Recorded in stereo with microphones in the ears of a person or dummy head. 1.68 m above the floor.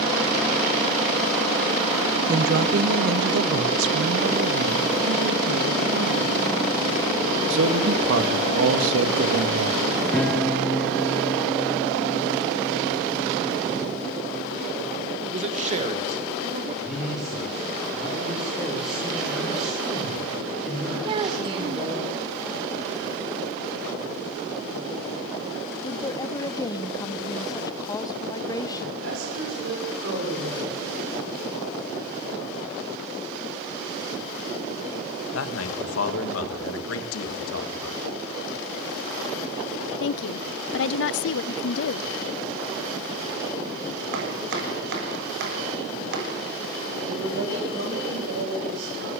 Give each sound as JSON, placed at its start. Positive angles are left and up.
{"t": 2.3, "sound": "a woman speaking", "side_deg": -35, "distance_m": 0.7}
{"t": 7.5, "sound": "a man speaking", "side_deg": -80, "distance_m": 2.0}
{"t": 10.1, "sound": "a piano", "side_deg": 5, "distance_m": 4.5}
{"t": 15.2, "sound": "a man speaking", "side_deg": -40, "distance_m": 2.5}
{"t": 16.8, "sound": "a man speaking", "side_deg": -5, "distance_m": 6.0}
{"t": 21.1, "sound": "a child speaking", "side_deg": -30, "distance_m": 1.0}
{"t": 25.8, "sound": "a woman speaking", "side_deg": 20, "distance_m": 1.2}
{"t": 29.0, "sound": "a woman speaking", "side_deg": -85, "distance_m": 7.0}
{"t": 35.3, "sound": "a man speaking", "side_deg": 85, "distance_m": 2.5}
{"t": 40.0, "sound": "a woman speaking", "side_deg": 70, "distance_m": 0.6}
{"t": 44.1, "sound": "chopping", "side_deg": -70, "distance_m": 7.0}
{"t": 47.0, "sound": "a woman speaking", "side_deg": -80, "distance_m": 9.5}